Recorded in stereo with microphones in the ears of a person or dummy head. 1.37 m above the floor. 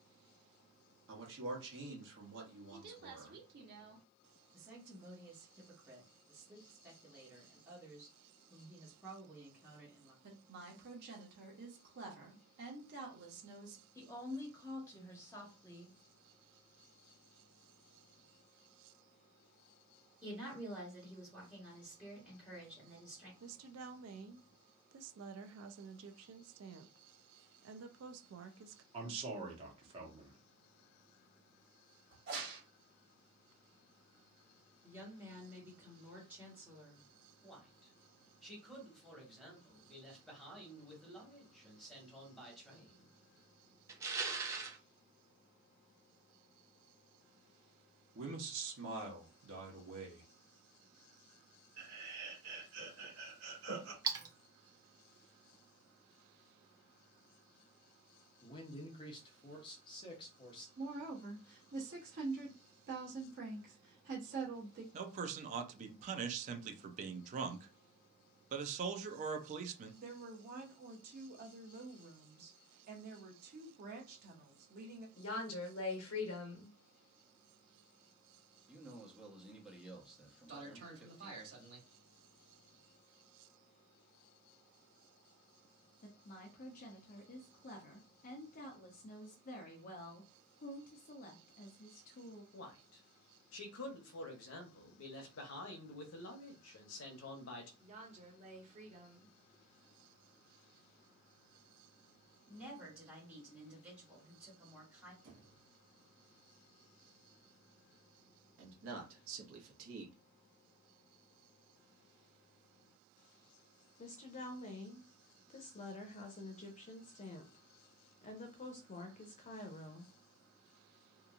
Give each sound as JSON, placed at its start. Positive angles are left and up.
{"t": 1.1, "sound": "a man speaking", "side_deg": -75, "distance_m": 1.3}
{"t": 2.7, "sound": "a woman speaking", "side_deg": -60, "distance_m": 1.4}
{"t": 4.5, "sound": "a woman speaking", "side_deg": -10, "distance_m": 1.2}
{"t": 10.2, "sound": "a woman speaking", "side_deg": -65, "distance_m": 1.4}
{"t": 13.9, "sound": "a woman speaking", "side_deg": 15, "distance_m": 1.4}
{"t": 20.2, "sound": "a woman speaking", "side_deg": -5, "distance_m": 1.4}
{"t": 23.4, "sound": "a woman speaking", "side_deg": -85, "distance_m": 0.6}
{"t": 28.9, "sound": "a man speaking", "side_deg": -35, "distance_m": 1.2}
{"t": 32.1, "sound": "a crack", "side_deg": -60, "distance_m": 1.6}
{"t": 34.8, "sound": "a woman speaking", "side_deg": -10, "distance_m": 1.3}
{"t": 37.4, "sound": "a man speaking", "side_deg": 0, "distance_m": 1.6}
{"t": 43.9, "sound": "crushing", "side_deg": -20, "distance_m": 0.6}
{"t": 48.1, "sound": "a man speaking", "side_deg": -75, "distance_m": 1.3}
{"t": 51.8, "sound": "laughter", "side_deg": -70, "distance_m": 1.7}
{"t": 54.0, "sound": "a splash", "side_deg": -20, "distance_m": 0.7}
{"t": 58.4, "sound": "a man speaking", "side_deg": 25, "distance_m": 0.8}
{"t": 60.8, "sound": "a woman speaking", "side_deg": -65, "distance_m": 1.0}
{"t": 64.9, "sound": "a man speaking", "side_deg": -45, "distance_m": 0.6}
{"t": 70.0, "sound": "a woman speaking", "side_deg": -55, "distance_m": 0.9}
{"t": 75.2, "sound": "a woman speaking", "side_deg": 80, "distance_m": 1.0}
{"t": 78.7, "sound": "a man speaking", "side_deg": -5, "distance_m": 1.0}
{"t": 80.5, "sound": "a man speaking", "side_deg": -80, "distance_m": 1.7}
{"t": 86.0, "sound": "a woman speaking", "side_deg": 50, "distance_m": 0.7}
{"t": 92.5, "sound": "a man speaking", "side_deg": 75, "distance_m": 0.8}
{"t": 97.8, "sound": "a woman speaking", "side_deg": -35, "distance_m": 0.9}
{"t": 102.5, "sound": "a woman speaking", "side_deg": -5, "distance_m": 1.5}
{"t": 105.2, "sound": "a squeak", "side_deg": -65, "distance_m": 1.2}
{"t": 108.6, "sound": "a man speaking", "side_deg": -80, "distance_m": 1.2}
{"t": 114.0, "sound": "a woman speaking", "side_deg": 40, "distance_m": 0.6}